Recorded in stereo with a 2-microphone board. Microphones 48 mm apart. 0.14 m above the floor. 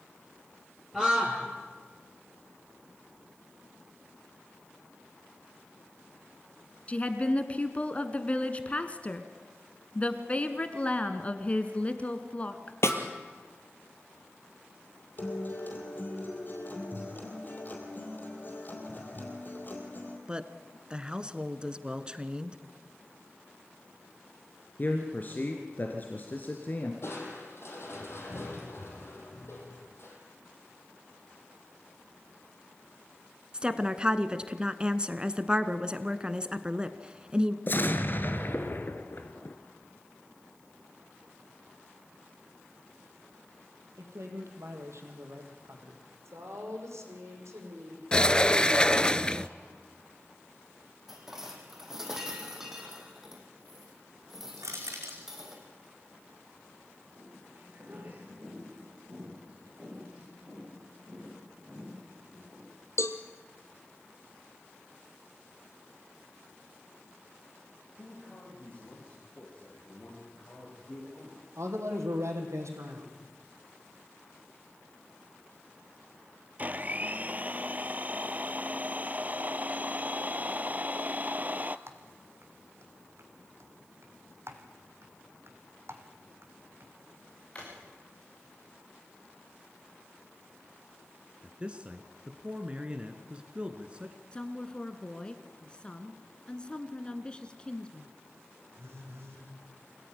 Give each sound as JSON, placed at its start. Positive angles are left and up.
{"t": 0.9, "sound": "a scream", "side_deg": 0, "distance_m": 4.0}
{"t": 6.9, "sound": "a woman speaking", "side_deg": 30, "distance_m": 1.6}
{"t": 12.8, "sound": "a snare drum", "side_deg": 65, "distance_m": 2.0}
{"t": 15.2, "sound": "a guitar", "side_deg": 40, "distance_m": 4.0}
{"t": 20.3, "sound": "a woman speaking", "side_deg": -20, "distance_m": 1.2}
{"t": 24.8, "sound": "a man speaking", "side_deg": 40, "distance_m": 2.5}
{"t": 27.0, "sound": "crushing", "side_deg": 60, "distance_m": 5.0}
{"t": 33.5, "sound": "a woman speaking", "side_deg": -20, "distance_m": 1.2}
{"t": 37.7, "sound": "an explosion", "side_deg": 45, "distance_m": 1.5}
{"t": 44.0, "sound": "a man speaking", "side_deg": -70, "distance_m": 5.0}
{"t": 46.2, "sound": "a woman speaking", "side_deg": -75, "distance_m": 7.5}
{"t": 48.1, "sound": "a sliding door", "side_deg": 15, "distance_m": 0.5}
{"t": 51.1, "sound": "dishes clattering", "side_deg": -5, "distance_m": 4.5}
{"t": 54.6, "sound": "crushing", "side_deg": -85, "distance_m": 5.5}
{"t": 57.1, "sound": "footsteps", "side_deg": -40, "distance_m": 8.5}
{"t": 63.0, "sound": "a cowbell", "side_deg": 70, "distance_m": 1.5}
{"t": 68.0, "sound": "a man speaking", "side_deg": 30, "distance_m": 8.0}
{"t": 71.6, "sound": "a man speaking", "side_deg": -75, "distance_m": 5.0}
{"t": 76.6, "sound": "a blender", "side_deg": -35, "distance_m": 0.8}
{"t": 81.9, "sound": "typing on a keyboard", "side_deg": -65, "distance_m": 2.0}
{"t": 87.5, "sound": "a drawer", "side_deg": 25, "distance_m": 7.5}
{"t": 91.4, "sound": "a man speaking", "side_deg": -20, "distance_m": 1.5}
{"t": 94.3, "sound": "a woman speaking", "side_deg": 20, "distance_m": 1.5}
{"t": 98.8, "sound": "a phone buzzing", "side_deg": -60, "distance_m": 7.5}